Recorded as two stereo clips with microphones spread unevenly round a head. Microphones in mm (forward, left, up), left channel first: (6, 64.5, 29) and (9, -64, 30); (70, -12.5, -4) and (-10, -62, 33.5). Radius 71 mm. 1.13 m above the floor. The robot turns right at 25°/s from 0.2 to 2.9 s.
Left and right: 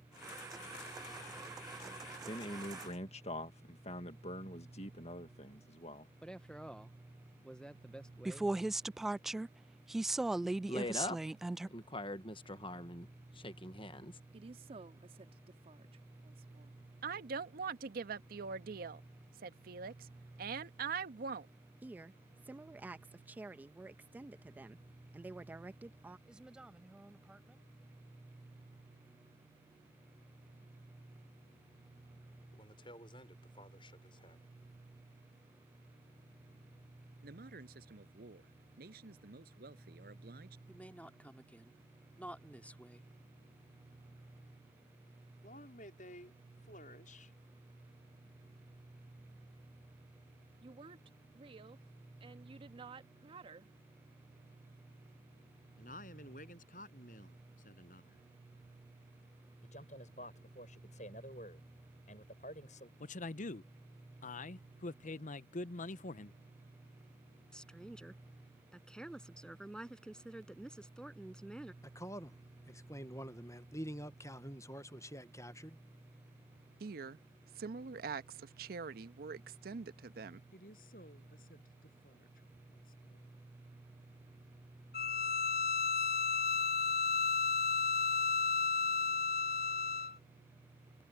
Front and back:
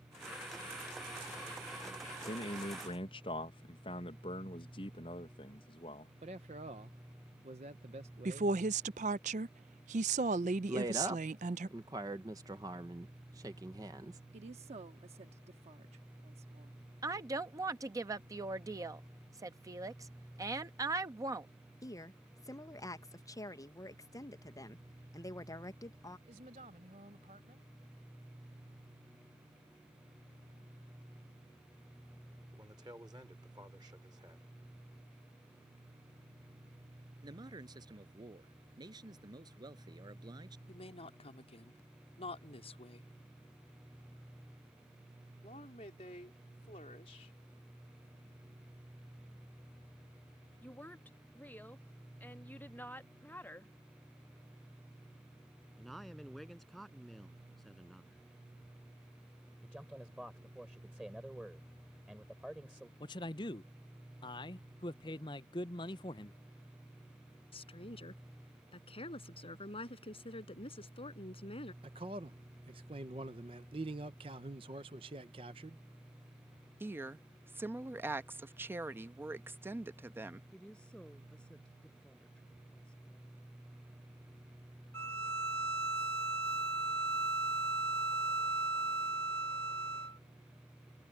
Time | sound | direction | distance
2.3 | a man speaking | 35° left | ?
6.2 | a man speaking | 175° left | ?
8.2 | a woman speaking | 175° right | ?
10.7 | a woman speaking | 140° left | ?
14.3 | a woman speaking | 135° right | ?
17.0 | a woman speaking | 90° right | ?
21.8 | a woman speaking | 10° right | ?
26.3 | a woman speaking | 175° right | ?
32.5 | a man speaking | 145° left | ?
37.2 | a man speaking | 105° right | ?
40.7 | a woman speaking | 10° left | ?
45.4 | a woman speaking | 65° left | ?
50.6 | a woman speaking | 40° right | ?
55.8 | a man speaking | 120° left | ?
59.6 | a man speaking | 130° left | ?
63.0 | a man speaking | 65° left | ?
67.5 | a woman speaking | 5° left | ?
71.8 | a man speaking | 155° left | ?
76.8 | a woman speaking | 80° right | ?
80.5 | a woman speaking | 115° left | ?
84.9 | a violin | 115° left | ?